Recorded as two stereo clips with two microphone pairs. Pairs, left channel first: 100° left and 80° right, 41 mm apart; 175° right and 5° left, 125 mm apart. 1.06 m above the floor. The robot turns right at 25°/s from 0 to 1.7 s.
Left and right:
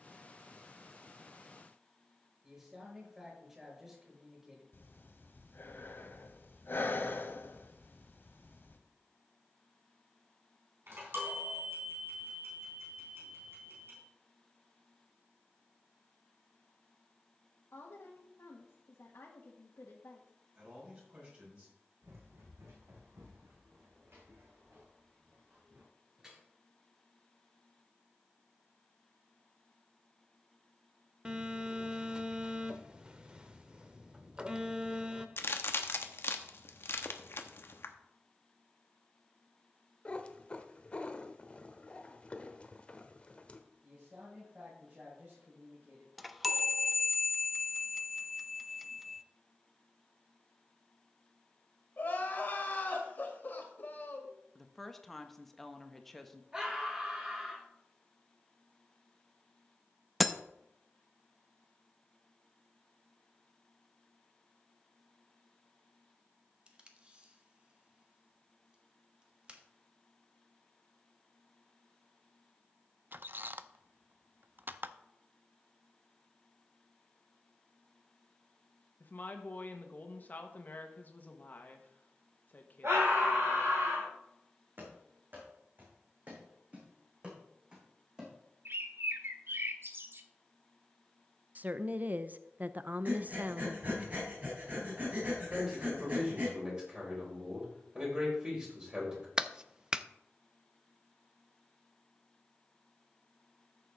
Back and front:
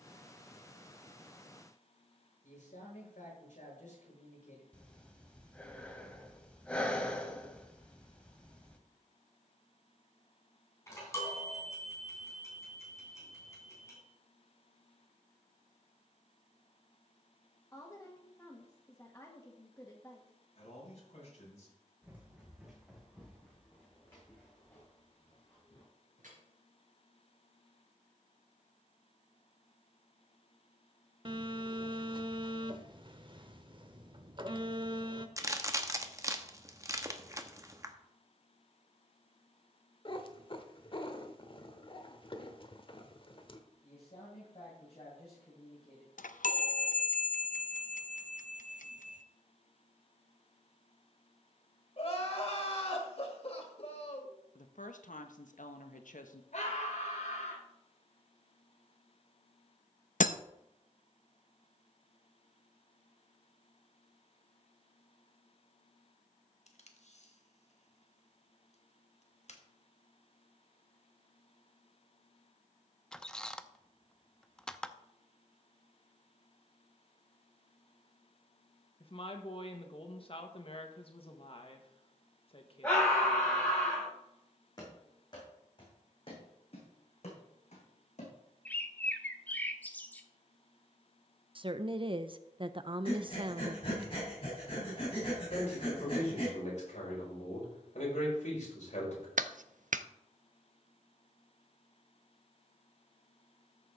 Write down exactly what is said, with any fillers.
The astounding fact which I have just communicated All that I can promise is that I will give you good advice. At all these questions, The astounding fact which I have just communicated For the first time since Eleanor had chosen If my boy in the golden South Americas was alive, said Kate. Certain it is that the ominous sound Plentiful provisions were next carried on board, and a great feast was held to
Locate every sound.
2.4 s a man speaking: 160° right, 6 m
4.7 s breathing: 105° left, 1.3 m
10.9 s a chime: 105° right, 4 m
17.7 s a woman speaking: 115° left, 1.5 m
20.6 s a man speaking: 135° right, 6 m
22.0 s running footsteps: 70° right, 4 m; by 25.9 s 115° right, 6 m
26.2 s dripping: straight ahead, 4.5 m
31.2 s a phone buzzing: 20° right, 0.9 m
35.4 s a crack: 70° left, 1.0 m
40.0 s a cat meowing: 155° left, 1.0 m
43.8 s a man speaking: 130° right, 6 m
46.2 s a chime: 165° right, 0.5 m
52.0 s crying: 145° left, 2 m
54.5 s a woman speaking: 170° right, 1.1 m
56.5 s a scream: 150° right, 3 m
60.2 s breaking glass: 165° right, 0.6 m
66.7 s tape being pulled: 140° right, 1.4 m
73.1 s a squeak: 95° right, 0.5 m
79.0 s a woman speaking: 145° left, 1.5 m
82.8 s a scream: 105° right, 6 m
84.8 s running footsteps: 115° right, 5 m; by 88.3 s 150° right, 4 m
88.7 s a bird: 100° right, 0.9 m
91.5 s a woman speaking: 35° right, 0.5 m
93.0 s breathing: 130° right, 5 m
95.5 s a man speaking: 145° right, 5.5 m
99.4 s a clap: 5° right, 0.5 m